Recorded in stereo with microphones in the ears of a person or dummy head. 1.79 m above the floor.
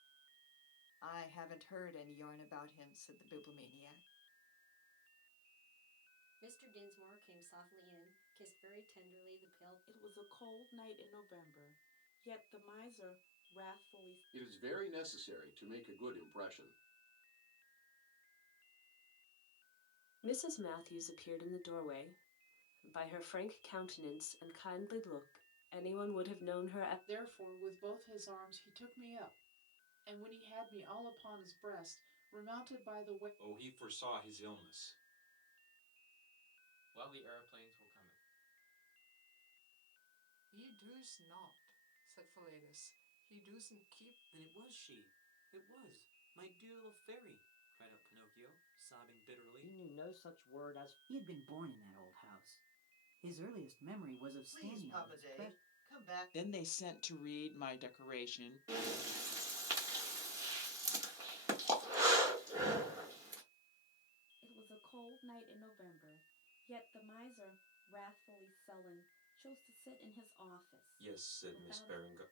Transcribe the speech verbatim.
I haven't heard any yarn about him, said the bibliomaniac. Mister Dinsmore came softly in, kissed very tenderly the pale... It was a cold night in November, yet the miser wrathfully... It is very necessary to make a good impression. Missus Matthews appeared in the doorway. By her frank countenance and kindly look, anyone would have known her at... Therefore, with both his arms, he took me up, and when he had me all upon his breast, remounted by the way... Oh, he foresaw his illness. While the aeroplanes were coming. He durst not, said Philetus. He durstn't keep... Then it was she. It was. My dear little fairy, cried out Pinocchio, sobbing bitterly. He knew no such word as... He had been born in that old house. His earliest memory was of standing... Please, Papa Dave, pre- come back. Then they sent to read my decoration. It was a cold night in November, yet the miser, wrathfully sullen, chose to sit in his office. Yes, said Miss Berengar.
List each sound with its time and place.
1.0 s a woman speaking: 60° left (ahead or behind), 0.7 m
6.4 s a woman speaking: 55° right (ahead or behind), 1.0 m
9.9 s a woman speaking: 30° left (ahead or behind), 1.0 m
14.3 s a man speaking: 35° right (ahead or behind), 1.1 m
20.2 s a woman speaking: 65° left (ahead or behind), 0.7 m
27.1 s a woman speaking: 35° right (ahead or behind), 1.4 m
33.4 s a man speaking: 45° right (ahead or behind), 1.8 m
36.9 s a man speaking: 25° right (ahead or behind), 1.5 m
40.5 s a woman speaking: 75° right (ahead or behind), 0.9 m
44.3 s a man speaking: 65° right (ahead or behind), 1.0 m
49.6 s a man speaking: 60° left (ahead or behind), 0.5 m
51.1 s a man speaking: 65° right (ahead or behind), 0.5 m
54.5 s a man speaking: 45° right (ahead or behind), 2 m
56.3 s a woman speaking: 50° left (ahead or behind), 0.5 m
58.7 s breathing: 15° right (ahead or behind), 0.9 m
64.4 s a woman speaking: 5° left (ahead or behind), 0.9 m
71.0 s a man speaking: 60° right (ahead or behind), 1.6 m